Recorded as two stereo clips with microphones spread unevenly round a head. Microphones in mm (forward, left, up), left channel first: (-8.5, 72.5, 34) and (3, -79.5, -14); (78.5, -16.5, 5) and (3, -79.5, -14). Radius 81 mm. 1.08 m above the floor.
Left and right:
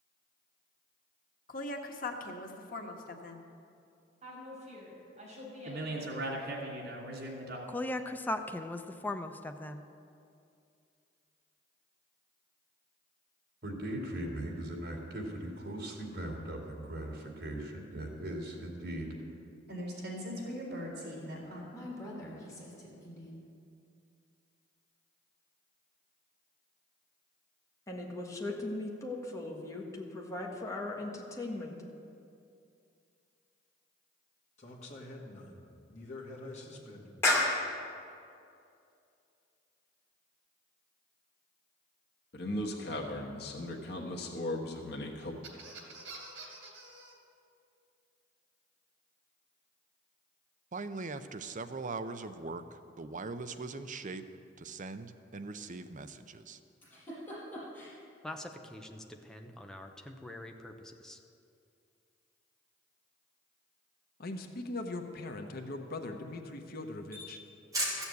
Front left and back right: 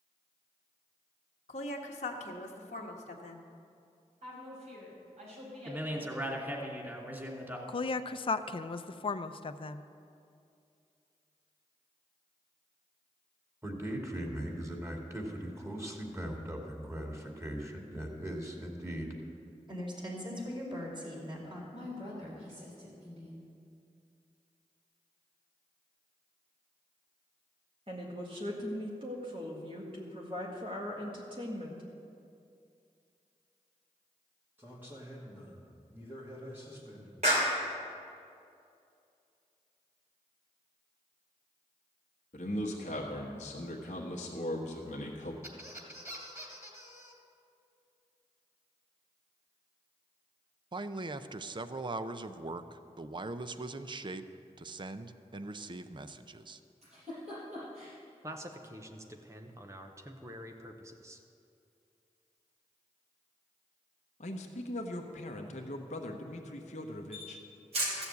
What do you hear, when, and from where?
1.5 s a woman speaking: 55° left, 1.4 m
4.2 s a woman speaking: 135° right, 5.5 m
5.7 s a man speaking: 70° right, 2.5 m
7.7 s a woman speaking: 5° left, 0.6 m
13.6 s a man speaking: 80° right, 2.5 m
19.7 s a woman speaking: 100° right, 4 m
21.7 s a woman speaking: 165° left, 3 m
27.9 s a woman speaking: 170° left, 1.6 m
34.6 s a man speaking: 145° left, 2.5 m
37.2 s a clap: 170° left, 2.5 m
42.3 s a man speaking: 65° left, 1.2 m
45.4 s a squeak: 75° right, 2.5 m
50.7 s a man speaking: 110° right, 0.6 m
56.8 s a giggle: 170° left, 5 m
58.2 s a man speaking: 155° right, 0.8 m
64.2 s a man speaking: 60° left, 0.9 m
67.1 s a camera shutter: 150° right, 2.5 m